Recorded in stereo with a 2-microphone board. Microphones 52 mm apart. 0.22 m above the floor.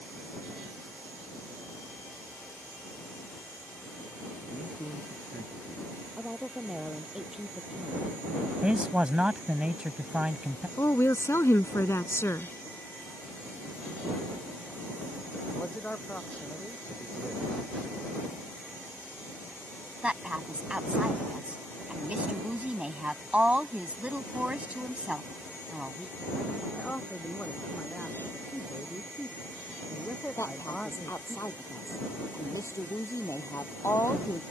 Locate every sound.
4.4 s a man speaking: 85° left
6.2 s a woman speaking: 10° right (ahead or behind)
8.6 s a man speaking: 20° right (ahead or behind)
10.8 s a woman speaking: 60° left (ahead or behind)
15.6 s a man speaking: 20° left (ahead or behind)
20.0 s a woman speaking: 20° right (ahead or behind)
26.7 s a man speaking: 25° left (ahead or behind)
30.4 s a woman speaking: 65° left (ahead or behind)